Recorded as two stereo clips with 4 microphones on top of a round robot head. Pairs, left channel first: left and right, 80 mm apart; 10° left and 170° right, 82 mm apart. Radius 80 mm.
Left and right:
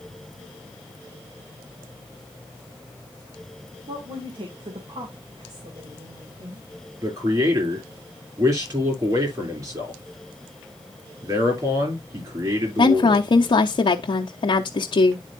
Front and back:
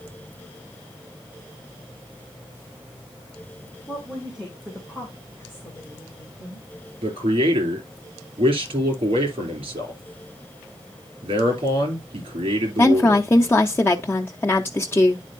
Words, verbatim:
What will you take for the pot? asked the lady. The creator wished to look away from himself. Thereupon, he created the Then world. Fry thin slices of eggplant and add to the stew.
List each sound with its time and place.
3.9 s a woman speaking: 90° right, 1.6 m
7.0 s a man speaking: 145° right, 2.5 m
12.8 s a woman speaking: 75° left, 0.7 m